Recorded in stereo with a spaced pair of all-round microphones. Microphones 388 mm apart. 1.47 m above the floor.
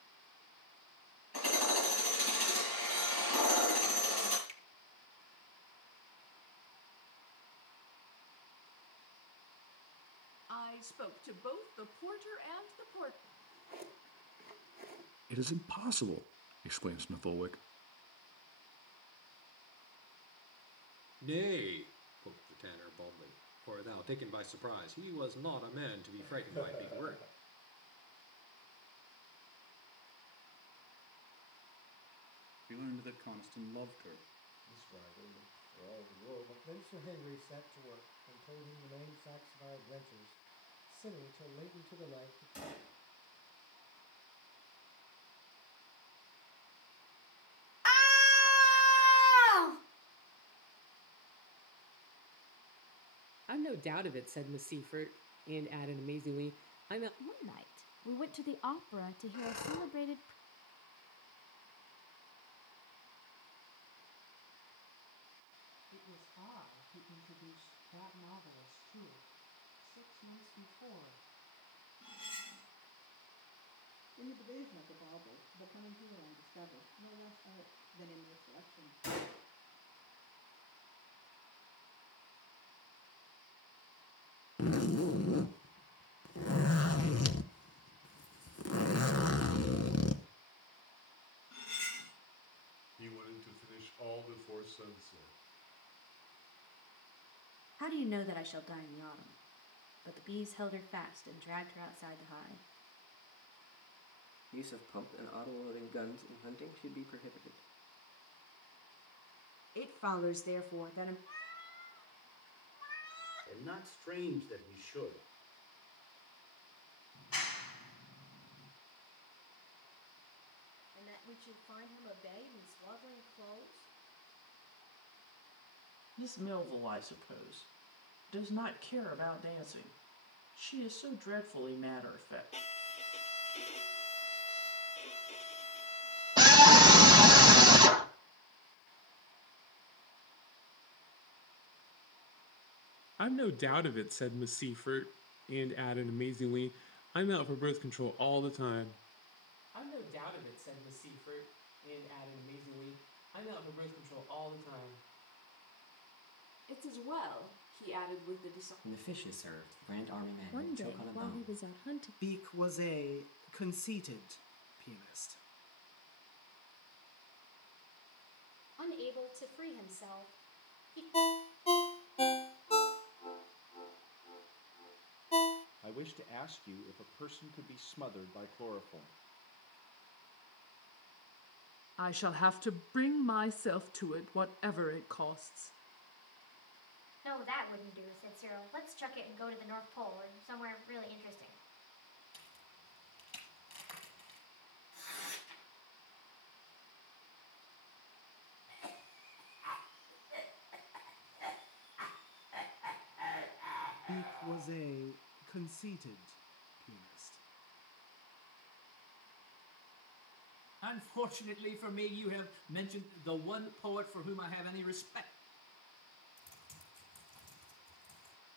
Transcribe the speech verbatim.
I spoke to both the porter and the port. It is impossible, exclaimed Smithelwick. Nay, quoth the tanner boldly, for thou taken by surprise, he was not a man to be frightened by a big word. He learned that Coniston loved her. The scribe, for all the world. But then Sir Henry set to work and told him the main facts of our adventures, singing till late into the night. I've no doubt of it, said Miss Seifert, and added amazingly, I'm a... One night, we went to the opera to hear a celebrated... It was I who introduced that novelist to it, six months before. In the division of the Bible, the coming hero I discovered no less art than in your selection. He wanted to finish all before sunset. How do you know that I shall die in the autumn? But the bees held her fast and dragged her outside the hive. Use of pump and auto-loading guns in hunting should be prohibited. It follows, therefore, that a... And not strange that we should. And that we should find him a babe in swaddling clothes? Miss Melville, I suppose, does not care about dancing. She is so dreadfully matter-of-fact. I've no doubt of it, said Miss Seifert, and added amazingly, I'm out for birth control all the time. I've no doubt of it, said Miss Seifert, and added amazingly, I'm out for birth control all the time. It's as well, he added with the design. When the fish is served, the Grand Army man One day, on a while bone. He was out hunting, Beak was a conceited pianist. Unable to free himself, he... I wish to ask you if a person could be smothered by chloroform. I shall have to bring myself to it, whatever it costs. No, that wouldn't do, said Cyril. Let's chuck it and go to the North Pole, or somewhere really interesting. Beak was a conceited pianist. Unfortunately for me, you have mentioned the one poet for whom I have any respect.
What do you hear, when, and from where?
1.3 s hammering: 80° left, 6.5 m
4.5 s a finger snap: 15° right (ahead or behind), 2 m
10.5 s a woman speaking: 40° left (ahead or behind), 1.5 m
13.2 s a drawer: 25° right (ahead or behind), 1.8 m
15.3 s a man speaking: 40° right (ahead or behind), 0.6 m
21.2 s a man speaking: 35° right (ahead or behind), 1.4 m
26.2 s laughter: 20° left (ahead or behind), 4 m
32.7 s a man speaking: 25° right (ahead or behind), 1.4 m
34.7 s a man speaking: 25° left (ahead or behind), 2.5 m
36.6 s a man speaking: 15° left (ahead or behind), 1.9 m
42.5 s a gunshot: 20° left (ahead or behind), 2.5 m
47.9 s a scream: 85° left, 3 m
53.5 s a man speaking: 25° right (ahead or behind), 0.7 m
57.2 s a woman speaking: 60° left (ahead or behind), 0.5 m
59.3 s breathing: 90° left, 0.8 m
65.9 s a woman speaking: 75° left (ahead or behind), 3 m
72.0 s cutlery clinking: 15° left (ahead or behind), 1.6 m
74.2 s a woman speaking: 50° left (ahead or behind), 2.5 m
79.0 s a gunshot: 85° left, 5.5 m
84.6 s a zipper: 40° left (ahead or behind), 0.9 m
91.5 s cutlery clinking: 45° left (ahead or behind), 2.5 m
93.0 s a man speaking: 30° left (ahead or behind), 3 m
97.8 s a woman speaking: 50° left (ahead or behind), 2 m
104.5 s a man speaking: 45° left (ahead or behind), 2.0 m
109.8 s a woman speaking: 50° left (ahead or behind), 1.9 m
111.3 s a cat meowing: 10° left (ahead or behind), 1.7 m
113.5 s a man speaking: 40° left (ahead or behind), 4.5 m
117.2 s a clap: 60° left (ahead or behind), 1.6 m
121.0 s a woman speaking: 65° left (ahead or behind), 3.5 m
126.2 s a woman speaking: 70° left (ahead or behind), 2.5 m
132.5 s a violin: 15° left (ahead or behind), 0.7 m
136.4 s a scream: 10° right (ahead or behind), 1.8 m
143.2 s a man speaking: 30° left (ahead or behind), 0.8 m
149.7 s a man speaking: 60° left (ahead or behind), 5 m
156.7 s a woman speaking: 55° left (ahead or behind), 3.5 m
158.8 s a man speaking: 85° left, 2.5 m
160.5 s a woman speaking: 30° left (ahead or behind), 1.0 m
162.2 s a man speaking: 45° left (ahead or behind), 1.2 m
168.8 s a woman speaking: 60° left (ahead or behind), 4.5 m
171.1 s a ringtone: 15° left (ahead or behind), 0.6 m
175.8 s a man speaking: 15° left (ahead or behind), 1.6 m
182.0 s a woman speaking: 40° left (ahead or behind), 0.8 m
187.2 s a woman speaking: 70° left (ahead or behind), 4 m
192.3 s a crack: 70° left (ahead or behind), 6.5 m
194.9 s tearing paper: 70° left (ahead or behind), 6.5 m
198.7 s a cough: 80° left, 4 m
204.1 s a man speaking: 45° left (ahead or behind), 0.5 m
210.8 s a man speaking: 55° left (ahead or behind), 1.7 m
216.4 s typing on a keyboard: 55° left (ahead or behind), 5.5 m